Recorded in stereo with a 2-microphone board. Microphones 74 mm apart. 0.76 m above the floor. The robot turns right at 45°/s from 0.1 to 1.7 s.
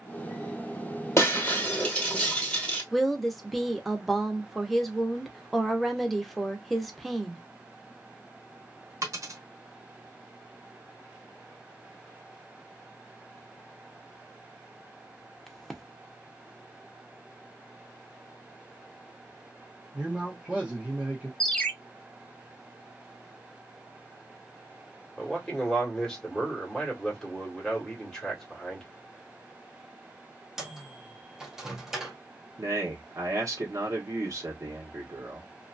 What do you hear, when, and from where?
1.2 s breaking glass: 35° left (ahead or behind), 1.8 m; by 2.8 s 15° left (ahead or behind), 1.8 m
2.9 s a woman speaking: centre (ahead or behind), 0.7 m
9.0 s a dropped coin: 50° right (ahead or behind), 1.0 m
15.5 s a crack: 5° left (ahead or behind), 0.7 m
19.9 s a man speaking: 20° right (ahead or behind), 1.1 m
21.4 s a ringtone: 10° left (ahead or behind), 0.7 m
25.2 s a man speaking: 5° left (ahead or behind), 1.6 m
30.6 s a microwave: 5° right (ahead or behind), 1.0 m
32.6 s a man speaking: 50° right (ahead or behind), 1.2 m